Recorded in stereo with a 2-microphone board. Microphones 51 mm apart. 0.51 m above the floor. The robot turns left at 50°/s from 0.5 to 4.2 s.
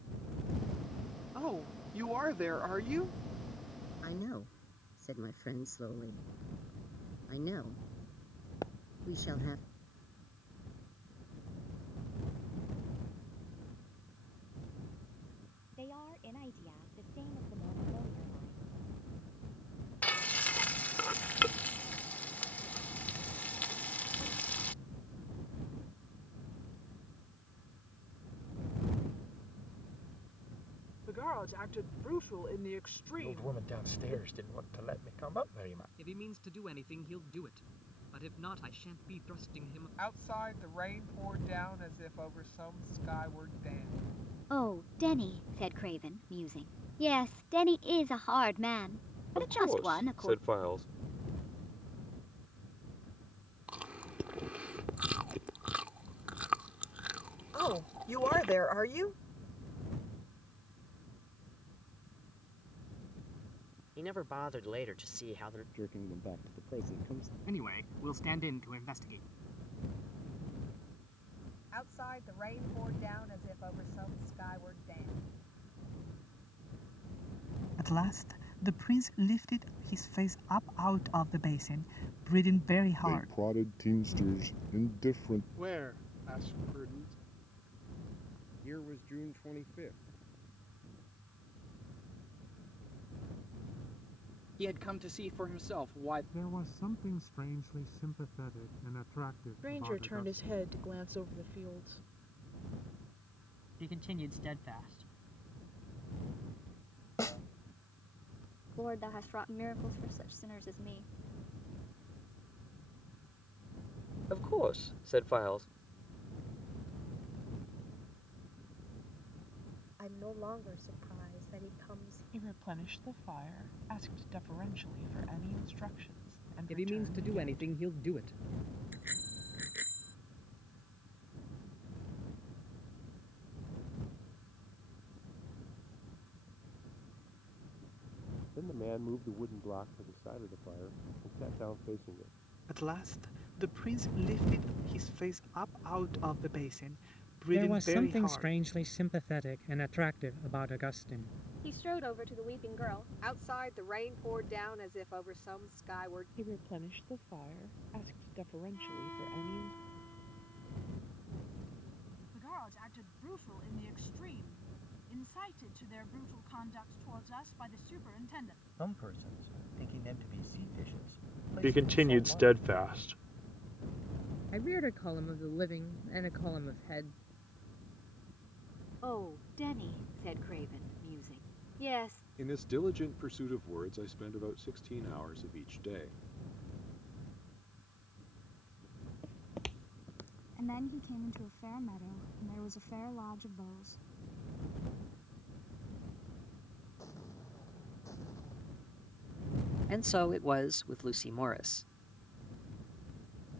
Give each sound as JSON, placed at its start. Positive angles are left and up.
{"t": 1.4, "sound": "a woman speaking", "side_deg": -25}
{"t": 4.0, "sound": "a woman speaking", "side_deg": 60}
{"t": 8.6, "sound": "a pop", "side_deg": 80}
{"t": 15.8, "sound": "a woman speaking", "side_deg": 40}
{"t": 20.0, "sound": "frying", "side_deg": 30}
{"t": 31.1, "sound": "a woman speaking", "side_deg": 35}
{"t": 33.2, "sound": "a man speaking", "side_deg": 30}
{"t": 36.0, "sound": "a man speaking", "side_deg": 15}
{"t": 40.0, "sound": "a woman speaking", "side_deg": 25}
{"t": 44.5, "sound": "a woman speaking", "side_deg": 25}
{"t": 49.4, "sound": "a man speaking", "side_deg": 5}
{"t": 53.7, "sound": "chewing", "side_deg": -25}
{"t": 57.5, "sound": "a woman speaking", "side_deg": 55}
{"t": 64.0, "sound": "a man speaking", "side_deg": -15}
{"t": 65.7, "sound": "a man speaking", "side_deg": 50}
{"t": 67.5, "sound": "a man speaking", "side_deg": 65}
{"t": 71.7, "sound": "a woman speaking", "side_deg": 55}
{"t": 77.8, "sound": "a man speaking", "side_deg": 60}
{"t": 83.0, "sound": "a man speaking", "side_deg": 70}
{"t": 85.6, "sound": "a man speaking", "side_deg": -20}
{"t": 88.6, "sound": "a man speaking", "side_deg": 40}
{"t": 94.6, "sound": "a man speaking", "side_deg": -15}
{"t": 96.3, "sound": "a man speaking", "side_deg": 70}
{"t": 99.6, "sound": "a woman speaking", "side_deg": -35}
{"t": 103.8, "sound": "a man speaking", "side_deg": -25}
{"t": 107.2, "sound": "a snare drum", "side_deg": 75}
{"t": 108.8, "sound": "a woman speaking", "side_deg": 40}
{"t": 114.3, "sound": "a man speaking", "side_deg": 20}
{"t": 120.0, "sound": "a woman speaking", "side_deg": -55}
{"t": 122.3, "sound": "a woman speaking", "side_deg": -20}
{"t": 126.7, "sound": "a man speaking", "side_deg": 25}
{"t": 128.9, "sound": "a bicycle bell", "side_deg": -40}
{"t": 138.6, "sound": "a man speaking", "side_deg": 40}
{"t": 142.7, "sound": "a man speaking", "side_deg": -15}
{"t": 147.5, "sound": "a man speaking", "side_deg": 5}
{"t": 151.6, "sound": "a woman speaking", "side_deg": 35}
{"t": 153.2, "sound": "a woman speaking", "side_deg": 20}
{"t": 156.4, "sound": "a woman speaking", "side_deg": 30}
{"t": 158.7, "sound": "a violin", "side_deg": 35}
{"t": 162.3, "sound": "a woman speaking", "side_deg": 25}
{"t": 168.8, "sound": "a man speaking", "side_deg": 45}
{"t": 171.6, "sound": "a man speaking", "side_deg": -30}
{"t": 174.5, "sound": "a woman speaking", "side_deg": 75}
{"t": 179.0, "sound": "a woman speaking", "side_deg": 40}
{"t": 182.4, "sound": "a man speaking", "side_deg": 10}
{"t": 189.2, "sound": "footsteps", "side_deg": -35}
{"t": 190.6, "sound": "a woman speaking", "side_deg": 50}
{"t": 197.0, "sound": "an explosion", "side_deg": 65}
{"t": 199.9, "sound": "a man speaking", "side_deg": 20}